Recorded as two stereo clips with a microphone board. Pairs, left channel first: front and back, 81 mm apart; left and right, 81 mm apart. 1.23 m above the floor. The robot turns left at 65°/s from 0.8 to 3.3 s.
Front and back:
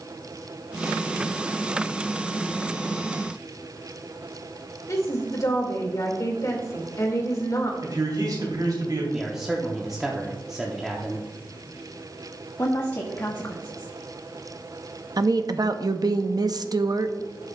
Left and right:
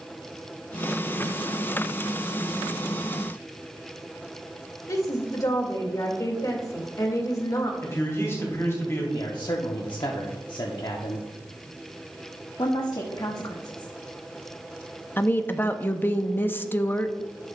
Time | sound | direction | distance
4.9 | a woman speaking | 45° left | 2 m
7.8 | a man speaking | 145° left | 2.5 m
9.1 | a man speaking | 95° left | 0.9 m
12.6 | a woman speaking | 55° left | 0.9 m
15.2 | a woman speaking | 150° left | 0.6 m